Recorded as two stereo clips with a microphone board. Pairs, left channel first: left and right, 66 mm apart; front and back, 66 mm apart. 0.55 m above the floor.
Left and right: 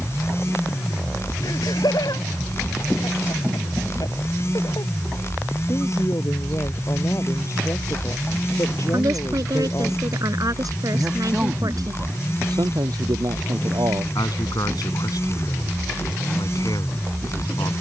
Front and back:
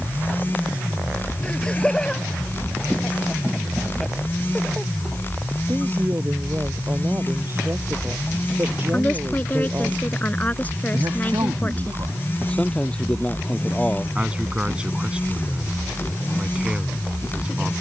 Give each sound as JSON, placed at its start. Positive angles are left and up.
{"t": 1.4, "sound": "laughter", "azimuth_deg": 75}
{"t": 5.7, "sound": "a woman speaking", "azimuth_deg": 125}
{"t": 8.9, "sound": "a woman speaking", "azimuth_deg": -65}
{"t": 10.9, "sound": "a man speaking", "azimuth_deg": -155}
{"t": 12.4, "sound": "a man speaking", "azimuth_deg": -75}
{"t": 14.2, "sound": "a man speaking", "azimuth_deg": 105}